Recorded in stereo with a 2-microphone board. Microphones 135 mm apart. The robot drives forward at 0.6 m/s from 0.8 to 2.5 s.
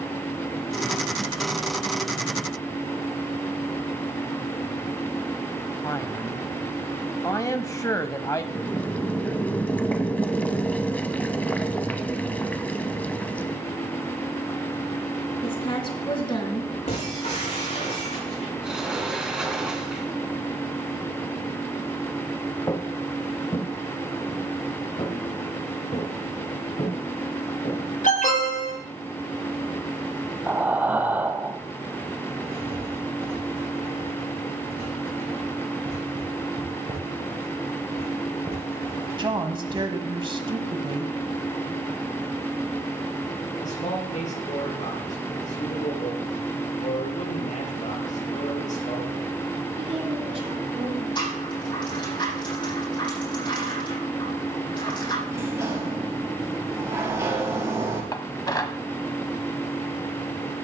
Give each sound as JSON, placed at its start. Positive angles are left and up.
{"t": 5.8, "sound": "a man speaking", "side_deg": 25, "distance_m": 1.0}
{"t": 8.6, "sound": "boiling", "side_deg": 10, "distance_m": 0.9}
{"t": 15.4, "sound": "a woman speaking", "side_deg": 40, "distance_m": 3.0}
{"t": 16.9, "sound": "breaking glass", "side_deg": 60, "distance_m": 8.5}
{"t": 18.6, "sound": "a sliding door", "side_deg": -5, "distance_m": 2.5}
{"t": 22.7, "sound": "footsteps", "side_deg": 25, "distance_m": 1.1}
{"t": 28.0, "sound": "an alarm", "side_deg": 75, "distance_m": 9.0}
{"t": 30.5, "sound": "breathing", "side_deg": -15, "distance_m": 0.9}
{"t": 32.4, "sound": "writing", "side_deg": -40, "distance_m": 5.0}
{"t": 39.2, "sound": "a woman speaking", "side_deg": -35, "distance_m": 1.6}
{"t": 43.6, "sound": "a man speaking", "side_deg": 65, "distance_m": 5.0}
{"t": 49.8, "sound": "a woman speaking", "side_deg": -45, "distance_m": 8.5}
{"t": 51.1, "sound": "a rattle", "side_deg": 35, "distance_m": 8.5}
{"t": 55.3, "sound": "a sliding door", "side_deg": -25, "distance_m": 5.5}
{"t": 58.1, "sound": "dishes clattering", "side_deg": 30, "distance_m": 0.8}